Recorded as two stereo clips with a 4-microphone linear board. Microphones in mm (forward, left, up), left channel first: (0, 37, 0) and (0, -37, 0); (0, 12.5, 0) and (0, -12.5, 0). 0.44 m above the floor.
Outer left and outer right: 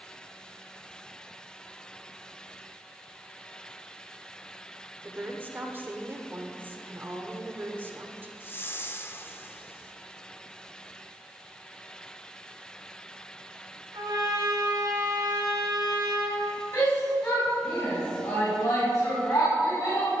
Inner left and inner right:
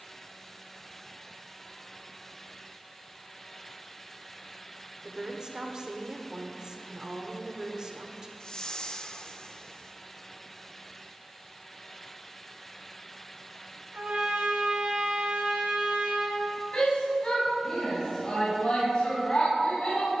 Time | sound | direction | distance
5.0 | a woman speaking | 30° right (ahead or behind) | 1.3 m
8.4 | a whoosh | 30° left (ahead or behind) | 0.6 m
13.9 | a trumpet | 65° right (ahead or behind) | 3.5 m
16.7 | a shout | 50° left (ahead or behind) | 3.5 m